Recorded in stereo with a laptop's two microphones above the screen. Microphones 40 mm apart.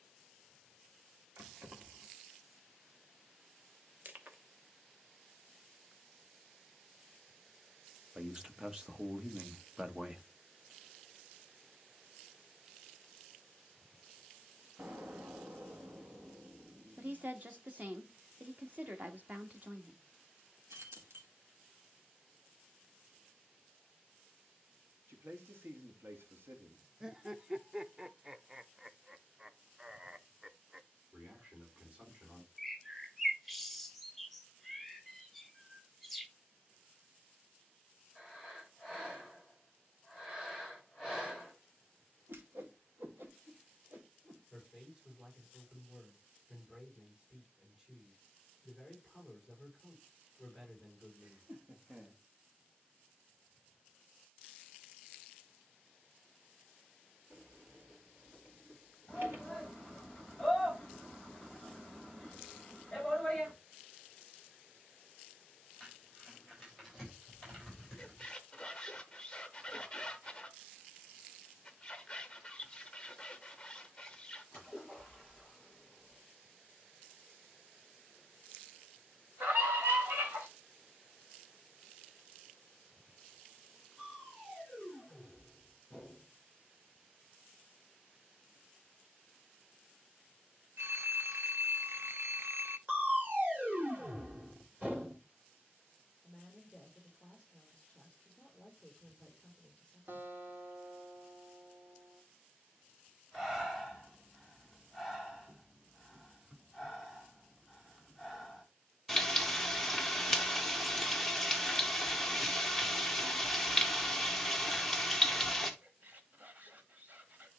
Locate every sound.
1.4 s keys jangling: 75° right (ahead or behind), 2.0 m
4.0 s crushing: 50° right (ahead or behind), 1.1 m
8.2 s a man speaking: 20° right (ahead or behind), 0.8 m
14.8 s an explosion: 55° right (ahead or behind), 1.1 m
17.0 s a woman speaking: 45° right (ahead or behind), 1.3 m
20.7 s keys jangling: 75° right (ahead or behind), 2 m
25.1 s a man speaking: 80° right, 1.6 m
27.0 s laughter: 20° right (ahead or behind), 0.6 m
31.1 s a man speaking: 25° right (ahead or behind), 3 m
32.6 s a bird: centre (ahead or behind), 1.3 m
38.1 s breathing: 5° left (ahead or behind), 5 m
42.3 s a whoosh: 65° right (ahead or behind), 1.8 m
44.5 s a man speaking: 10° right (ahead or behind), 4.5 m
51.2 s laughter: 40° right (ahead or behind), 1.3 m
57.3 s a sliding door: 65° right (ahead or behind), 3 m
59.1 s a shout: 20° left (ahead or behind), 6 m
65.8 s crumpling: centre (ahead or behind), 5.5 m
68.0 s a squeak: 20° left (ahead or behind), 0.8 m
74.5 s a splash: 20° left (ahead or behind), 5.5 m
79.4 s a scream: 70° right (ahead or behind), 1.5 m
84.0 s crushing: centre (ahead or behind), 3.5 m
90.8 s a phone ringing: 75° right (ahead or behind), 0.6 m
92.9 s crushing: 35° right (ahead or behind), 2.5 m
96.2 s a woman speaking: 25° left (ahead or behind), 3.5 m
100.1 s a guitar: 65° right (ahead or behind), 1.9 m
103.3 s breathing: 5° right (ahead or behind), 1.4 m
109.1 s frying: 5° left (ahead or behind), 0.8 m
115.8 s a squeak: 45° right (ahead or behind), 1.1 m